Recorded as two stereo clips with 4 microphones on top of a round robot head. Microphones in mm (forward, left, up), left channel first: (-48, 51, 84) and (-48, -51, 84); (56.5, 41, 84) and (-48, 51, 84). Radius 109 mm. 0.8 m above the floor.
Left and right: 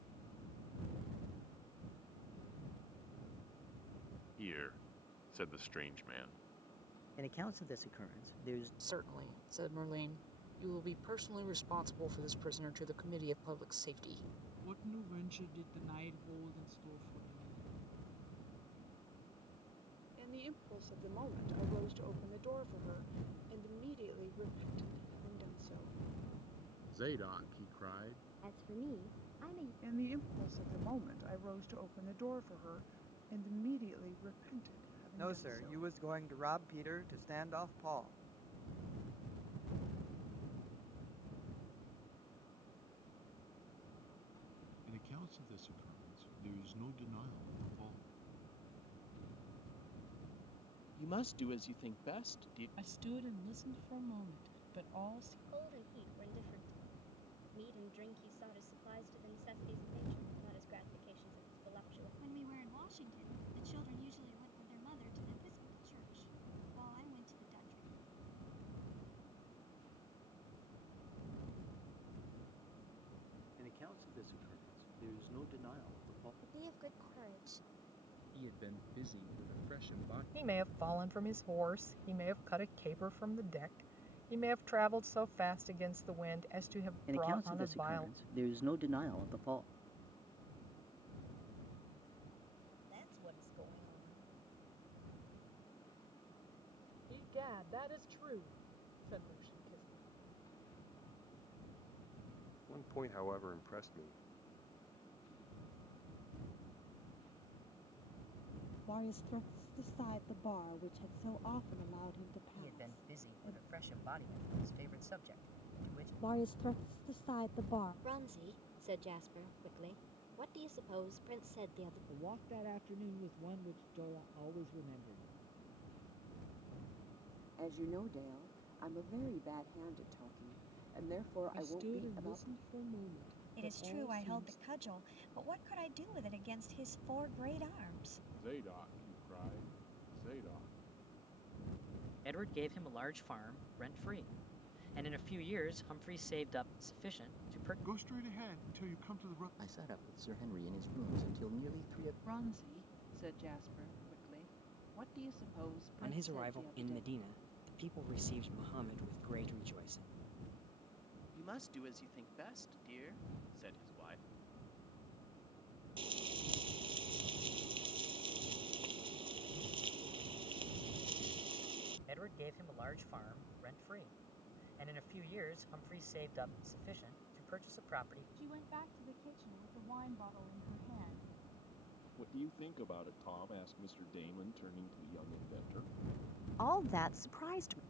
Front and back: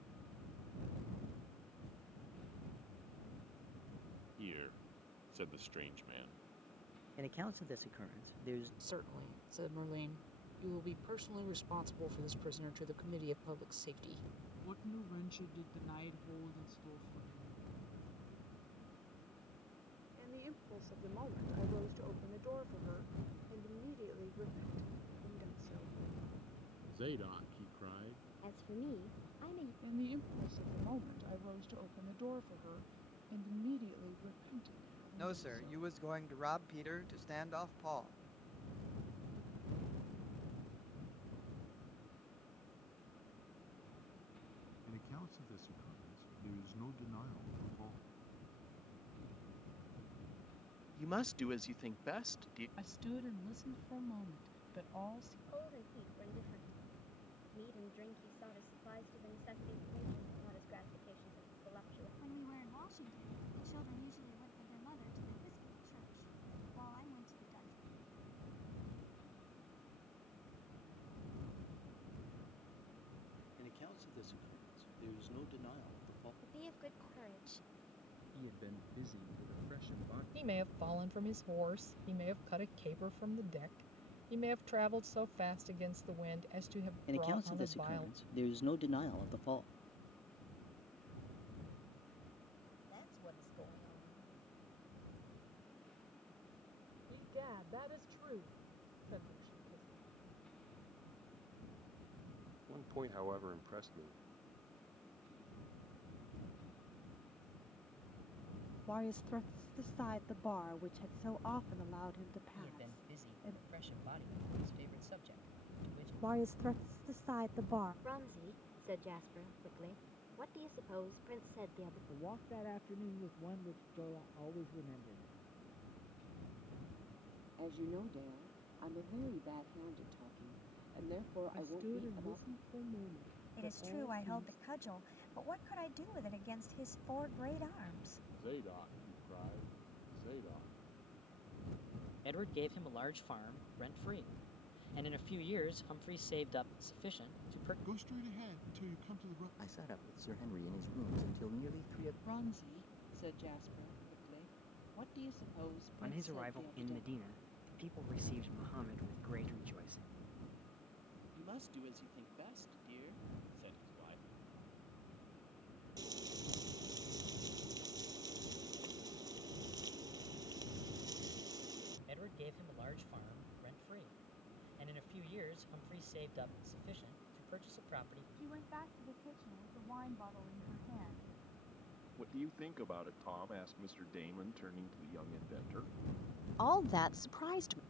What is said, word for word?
Here, said the strange man. In accounts of this occurrence, there's... Certainly, said Merlin. You will be personally responsible for this prisoner to the Committee of Public Safety. What new venture did the night hold in store for him? In the impulse of the moment, I rose to open the door for her, and immediately walked to the windowsill. Zadok, he cried. As for me, I may... In the impulse of the moment, I rose to open the door for her, and immediately repented. No, sir, so. You was going to rob Peter to stand off Paul. In accounts of this occurrence, there is no denial of Paul. You must do as you think best, dear. I stood and listened for a moment, but all seemed... Cold and heat were indifferent. Meat and drink he sought as supplies to the necessities of nature, not as gratifications of his voluptuous. When we were in Washington, the children usually went with their mother to the Episcopal Church, while I went to the Delta. In accounts of this occurrence, there is no denial of the Paul. But be of good courage. He had been busy with a fresh environment. He may have fallen from his horse. He may have cut a caper from the deck. He may have traveled so fast against the wind as to have in brought accounts on of this a occurrence, there is no denial of the fall. That's what is going on. Egad, that is true, said Lucian. One point, however, impressed me. Marius thrust aside the bar which had so often allowed him to pass. He had been busy with a fresh embodiment of his favorite subject, to which Marius thrust aside the bar. Romsey, said Jasper quickly, what do you suppose Prince said the other day? The walk that afternoon was one which Dale always remembered. As you know, Dale, I'm a very bad hand at talking, and therefore I, I won't be about... For a moment, it is true I held the cudgel, but what could I do with it against his four great arms? Zadok, he cried. Zadok. Edward gave him a large farm, rent-free, and in a few years Humphrey saved up sufficient to purchase... Go straight ahead until you come to the... I sat up with Sir Henry in his rooms until nearly three o'clock. Romsey, said Jasper quickly, what do you suppose... Prince On his arrival in Medina, the people received Muhammad with great rejoicing. You must do as you think best, dear, said his wife. Edward gave him a large farm, rent-free, and in a few years Humphrey saved up sufficient to purchase a property. She went back to the kitchen with the wine bottle in her hand. What do you think about it, Tom? Asked Mister Damon, turning to the young inventor. All that surprised me.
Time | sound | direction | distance
4.4 | a man speaking | 170° left | ?
7.2 | a man speaking | 130° left | ?
8.8 | a woman speaking | 135° right | ?
14.6 | a woman speaking | 55° right | ?
20.2 | a woman speaking | 115° right | ?
26.9 | a man speaking | 140° right | ?
28.4 | a woman speaking | 10° right | ?
29.8 | a woman speaking | 150° right | ?
35.2 | a man speaking | 95° right | ?
44.9 | a man speaking | 70° right | ?
51.0 | a man speaking | 80° left | ?
52.8 | a woman speaking | 95° right | ?
55.5 | a woman speaking | 80° right | ?
62.2 | a woman speaking | 70° right | ?
73.6 | a man speaking | 15° right | ?
76.4 | a woman speaking | 80° right | ?
78.3 | a man speaking | 130° right | ?
80.3 | a woman speaking | 155° right | ?
87.1 | a man speaking | 15° right | ?
92.9 | a woman speaking | 60° right | ?
97.1 | a woman speaking | 130° right | ?
102.7 | a man speaking | 140° left | ?
108.9 | a woman speaking | 75° left | ?
112.6 | a man speaking | 155° right | ?
116.2 | a woman speaking | 110° left | ?
118.0 | a woman speaking | 110° right | ?
122.1 | a man speaking | 80° right | ?
127.6 | a woman speaking | 140° right | ?
131.5 | a woman speaking | 110° right | ?
133.6 | a woman speaking | 75° right | ?
138.4 | a man speaking | 10° left | ?
142.2 | a man speaking | 5° left | ?
147.8 | a man speaking | 160° right | ?
149.6 | a man speaking | 55° right | ?
152.2 | a woman speaking | 10° right | ?
156.0 | a man speaking | 110° right | ?
161.3 | a man speaking | 175° left | ?
166.0 | frying | 125° right | ?
172.1 | a man speaking | 155° right | ?
178.4 | a woman speaking | 105° right | ?
182.2 | a man speaking | 95° left | ?
186.6 | a woman speaking | 35° left | ?